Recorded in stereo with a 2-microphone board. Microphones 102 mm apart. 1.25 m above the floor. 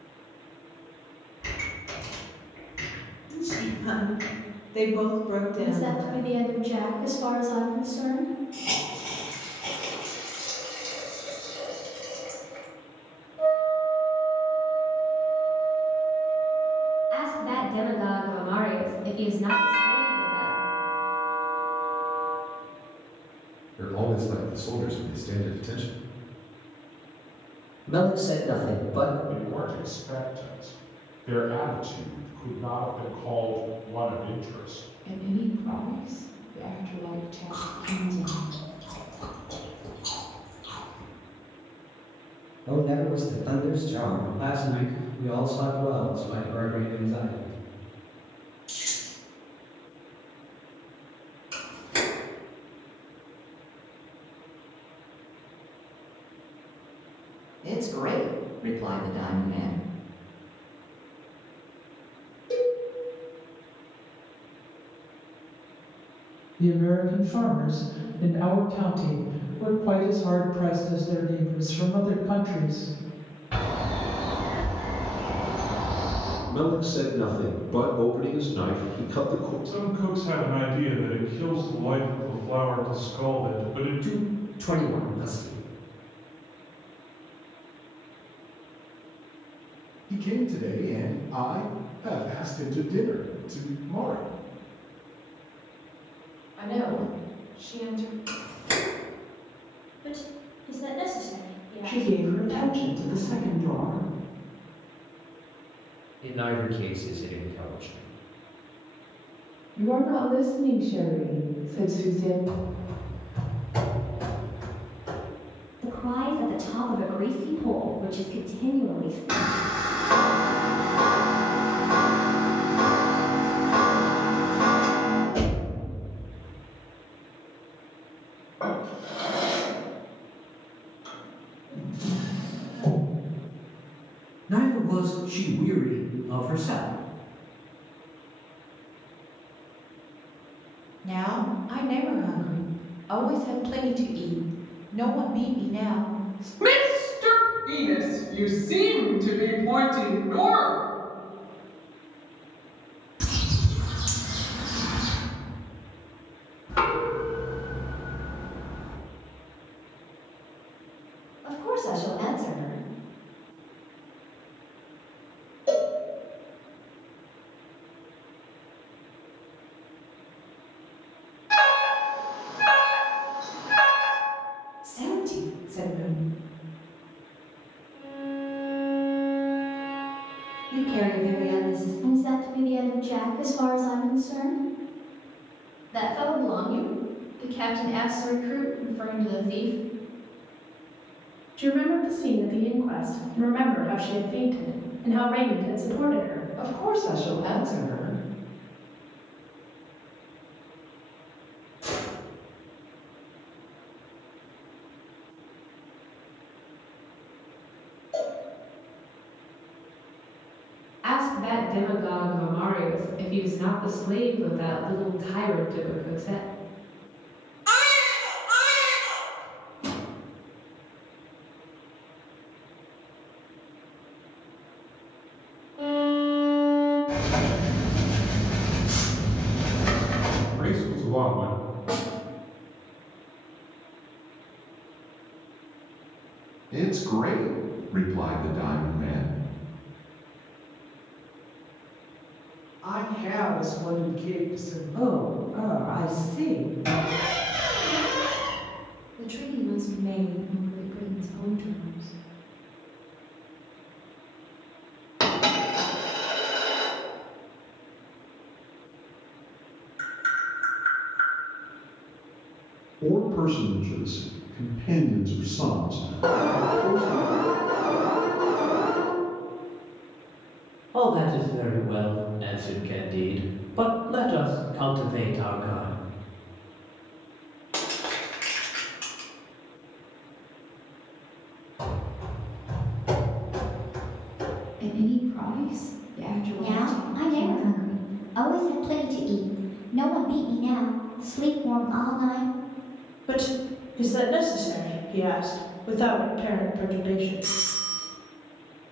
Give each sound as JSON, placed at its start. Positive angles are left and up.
{"t": 1.4, "sound": "a pop", "side_deg": -30, "distance_m": 1.5}
{"t": 3.3, "sound": "a woman speaking", "side_deg": 80, "distance_m": 0.7}
{"t": 5.6, "sound": "a woman speaking", "side_deg": -80, "distance_m": 0.8}
{"t": 8.5, "sound": "a hiss", "side_deg": 10, "distance_m": 1.1}
{"t": 13.4, "sound": "a flute", "side_deg": 30, "distance_m": 0.8}
{"t": 17.1, "sound": "a woman speaking", "side_deg": -40, "distance_m": 1.4}
{"t": 19.5, "sound": "a doorbell", "side_deg": -10, "distance_m": 0.6}
{"t": 23.8, "sound": "a man speaking", "side_deg": 20, "distance_m": 0.5}
{"t": 27.9, "sound": "a man speaking", "side_deg": 55, "distance_m": 0.9}
{"t": 29.3, "sound": "a man speaking", "side_deg": -20, "distance_m": 1.6}
{"t": 35.0, "sound": "a woman speaking", "side_deg": 75, "distance_m": 0.7}
{"t": 37.5, "sound": "chewing", "side_deg": 35, "distance_m": 0.8}
{"t": 42.7, "sound": "a man speaking", "side_deg": -50, "distance_m": 0.7}
{"t": 44.4, "sound": "a man speaking", "side_deg": -55, "distance_m": 1.5}
{"t": 48.7, "sound": "keys jangling", "side_deg": 5, "distance_m": 1.1}
{"t": 51.5, "sound": "a camera shutter", "side_deg": -55, "distance_m": 1.5}
{"t": 57.6, "sound": "a man speaking", "side_deg": -75, "distance_m": 1.0}
{"t": 62.5, "sound": "a cowbell", "side_deg": 40, "distance_m": 0.9}
{"t": 66.6, "sound": "a woman speaking", "side_deg": 65, "distance_m": 1.0}
{"t": 73.5, "sound": "a bird", "side_deg": -15, "distance_m": 1.8}
{"t": 76.5, "sound": "a man speaking", "side_deg": 60, "distance_m": 0.7}
{"t": 79.7, "sound": "a man speaking", "side_deg": -60, "distance_m": 0.8}
{"t": 84.0, "sound": "a man speaking", "side_deg": 65, "distance_m": 0.5}
{"t": 90.1, "sound": "a man speaking", "side_deg": -40, "distance_m": 1.3}
{"t": 96.6, "sound": "a woman speaking", "side_deg": 15, "distance_m": 1.0}
{"t": 98.3, "sound": "a camera shutter", "side_deg": -50, "distance_m": 1.8}
{"t": 100.0, "sound": "a woman speaking", "side_deg": 60, "distance_m": 0.7}
{"t": 101.8, "sound": "a woman speaking", "side_deg": -65, "distance_m": 1.5}
{"t": 106.2, "sound": "a man speaking", "side_deg": -60, "distance_m": 0.5}
{"t": 109.8, "sound": "a woman speaking", "side_deg": -5, "distance_m": 1.5}
{"t": 112.5, "sound": "running footsteps", "side_deg": -25, "distance_m": 1.3}
{"t": 115.8, "sound": "a woman speaking", "side_deg": -35, "distance_m": 1.4}
{"t": 119.3, "sound": "a chime", "side_deg": -10, "distance_m": 0.7}
{"t": 125.3, "sound": "a door slam", "side_deg": -25, "distance_m": 1.0}
{"t": 128.6, "sound": "a drawer", "side_deg": 45, "distance_m": 1.2}
{"t": 134.5, "sound": "a man speaking", "side_deg": -20, "distance_m": 1.5}
{"t": 141.0, "sound": "a woman speaking", "side_deg": 0, "distance_m": 0.7}
{"t": 146.6, "sound": "a shout", "side_deg": -35, "distance_m": 0.8}
{"t": 153.2, "sound": "a bird", "side_deg": -5, "distance_m": 1.0}
{"t": 156.7, "sound": "knocking", "side_deg": -30, "distance_m": 1.5}
{"t": 161.4, "sound": "a woman speaking", "side_deg": 70, "distance_m": 1.1}
{"t": 165.7, "sound": "a cowbell", "side_deg": -20, "distance_m": 0.8}
{"t": 171.5, "sound": "an alarm", "side_deg": 25, "distance_m": 1.5}
{"t": 174.8, "sound": "a woman speaking", "side_deg": -45, "distance_m": 1.1}
{"t": 177.9, "sound": "a violin", "side_deg": -15, "distance_m": 1.0}
{"t": 180.7, "sound": "a woman speaking", "side_deg": -70, "distance_m": 0.5}
{"t": 182.0, "sound": "a woman speaking", "side_deg": 60, "distance_m": 1.1}
{"t": 185.9, "sound": "a woman speaking", "side_deg": 15, "distance_m": 1.1}
{"t": 191.6, "sound": "a woman speaking", "side_deg": -15, "distance_m": 1.7}
{"t": 196.6, "sound": "a woman speaking", "side_deg": 65, "distance_m": 1.2}
{"t": 201.8, "sound": "a gunshot", "side_deg": 70, "distance_m": 0.9}
{"t": 208.1, "sound": "a cowbell", "side_deg": 50, "distance_m": 1.4}
{"t": 211.0, "sound": "a woman speaking", "side_deg": -15, "distance_m": 1.6}
{"t": 217.7, "sound": "a baby crying", "side_deg": 30, "distance_m": 1.2}
{"t": 219.4, "sound": "a microwave", "side_deg": -70, "distance_m": 1.2}
{"t": 225.8, "sound": "a violin", "side_deg": -45, "distance_m": 0.8}
{"t": 227.1, "sound": "writing", "side_deg": 15, "distance_m": 0.6}
{"t": 230.5, "sound": "a man speaking", "side_deg": -5, "distance_m": 1.6}
{"t": 231.9, "sound": "a snare drum", "side_deg": -10, "distance_m": 0.6}
{"t": 236.7, "sound": "a man speaking", "side_deg": -45, "distance_m": 1.4}
{"t": 242.8, "sound": "a woman speaking", "side_deg": 5, "distance_m": 1.0}
{"t": 244.9, "sound": "a woman speaking", "side_deg": -35, "distance_m": 1.5}
{"t": 246.8, "sound": "a squeak", "side_deg": -20, "distance_m": 1.6}
{"t": 249.2, "sound": "a woman speaking", "side_deg": -20, "distance_m": 0.6}
{"t": 255.2, "sound": "a dropped coin", "side_deg": 35, "distance_m": 0.9}
{"t": 260.0, "sound": "tapping", "side_deg": -55, "distance_m": 1.0}
{"t": 263.0, "sound": "a man speaking", "side_deg": -30, "distance_m": 1.3}
{"t": 266.2, "sound": "an alarm", "side_deg": -40, "distance_m": 0.9}
{"t": 270.9, "sound": "a man speaking", "side_deg": -60, "distance_m": 0.8}
{"t": 277.7, "sound": "crushing", "side_deg": 20, "distance_m": 0.7}
{"t": 281.8, "sound": "running footsteps", "side_deg": -35, "distance_m": 1.8}
{"t": 284.8, "sound": "a woman speaking", "side_deg": 0, "distance_m": 1.4}
{"t": 286.6, "sound": "a woman speaking", "side_deg": 60, "distance_m": 1.0}
{"t": 293.3, "sound": "a woman speaking", "side_deg": 50, "distance_m": 0.7}
{"t": 297.4, "sound": "a doorbell", "side_deg": 15, "distance_m": 0.8}